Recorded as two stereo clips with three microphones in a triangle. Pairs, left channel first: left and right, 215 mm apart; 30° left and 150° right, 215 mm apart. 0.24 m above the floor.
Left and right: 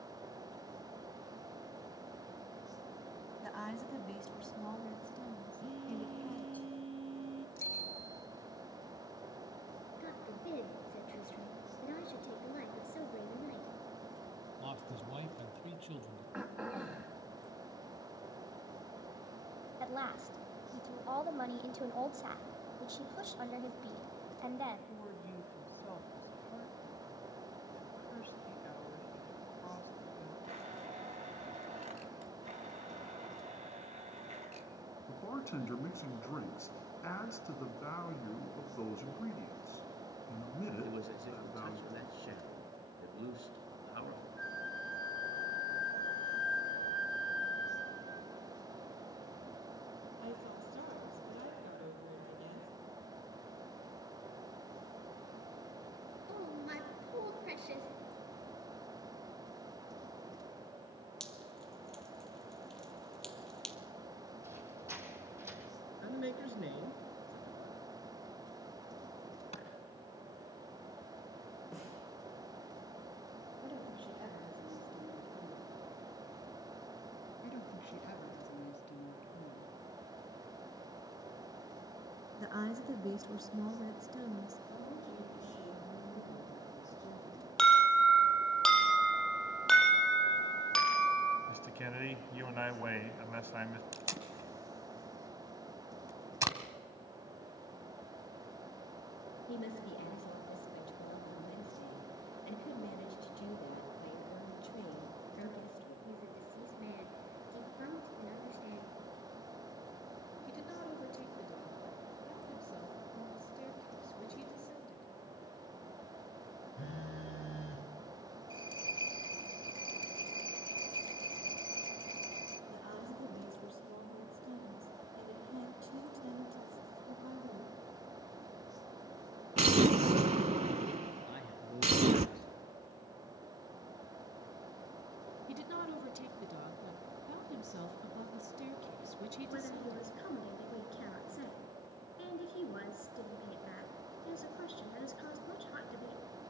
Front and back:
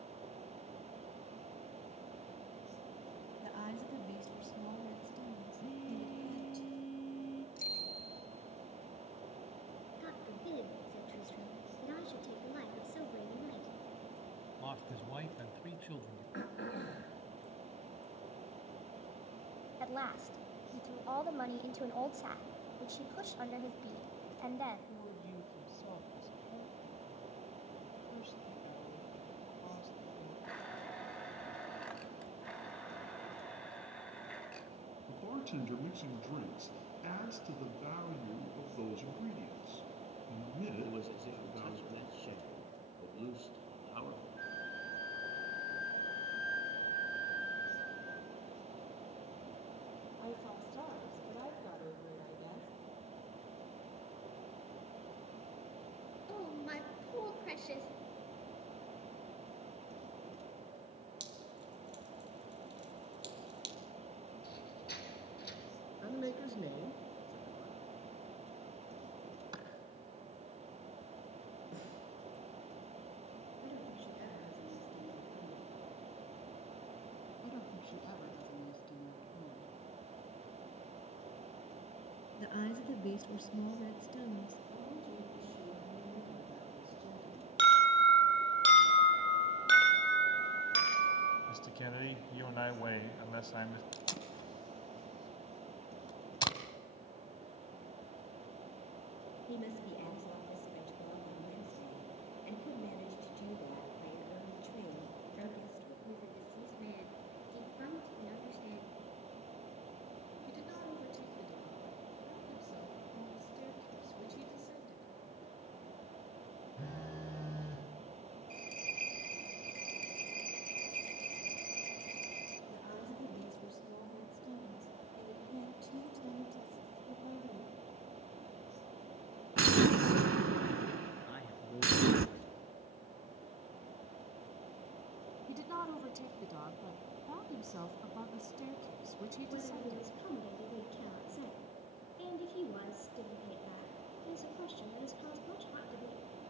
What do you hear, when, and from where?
3.4 s a woman speaking: straight behind, 1.8 m; by 6.6 s 170° left, 3.5 m
5.6 s a phone buzzing: 25° right, 1.9 m
7.6 s a bicycle bell: 80° left, 7.5 m
10.0 s a woman speaking: 50° left, 3.5 m
14.6 s a man speaking: 50° right, 1.2 m
16.3 s throat clearing: 5° right, 3.5 m
19.8 s a woman speaking: 115° right, 0.9 m
24.9 s a woman speaking: 20° left, 1.3 m
30.4 s a blender: 55° right, 2 m
35.1 s a man speaking: 165° left, 2.5 m
40.8 s a man speaking: 95° right, 2.5 m
44.4 s a flute: 110° right, 7.5 m
50.2 s a woman speaking: 75° right, 7 m
56.3 s a woman speaking: 60° right, 3.5 m
61.2 s dripping: 175° left, 1.8 m
64.4 s a squeak: 10° right, 2 m
66.0 s a man speaking: 80° right, 2.5 m
69.5 s a clap: 145° left, 2.5 m
71.7 s a snare drum: straight behind, 5.5 m
73.6 s a woman speaking: 160° right, 6.5 m
77.4 s a woman speaking: 90° left, 2 m
82.4 s a woman speaking: 20° right, 2.5 m
84.7 s a woman speaking: 145° left, 9 m
87.6 s an alarm: 175° left, 4.5 m
91.5 s a man speaking: 20° right, 1.2 m
93.9 s tape being pulled: 25° right, 1.3 m
99.5 s a woman speaking: 70° left, 6 m
106.0 s a woman speaking: 120° right, 4.5 m
110.5 s a woman speaking: 175° left, 5 m
116.8 s a phone buzzing: 110° left, 4 m
118.5 s a bell: 150° right, 0.7 m
122.7 s a woman speaking: 110° right, 7 m
129.6 s an explosion: 155° right, 0.5 m
131.3 s a man speaking: 50° right, 4 m
135.5 s a woman speaking: 75° right, 1.7 m
139.5 s a woman speaking: 90° left, 3 m